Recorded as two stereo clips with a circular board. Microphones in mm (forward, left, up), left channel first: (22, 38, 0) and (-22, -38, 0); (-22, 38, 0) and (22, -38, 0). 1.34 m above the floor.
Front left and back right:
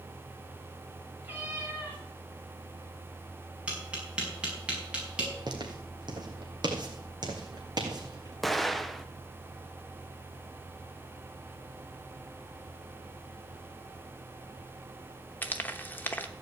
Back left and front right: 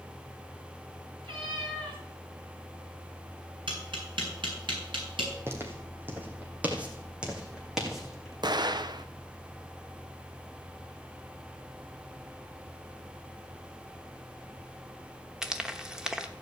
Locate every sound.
1.2 s a cat meowing: 50° right, 4.5 m
3.7 s tapping: 45° right, 5 m
5.5 s footsteps: 115° right, 2.5 m; by 8.3 s 150° right, 3 m
8.4 s an explosion: 30° right, 0.6 m
15.4 s frying: 15° left, 1.0 m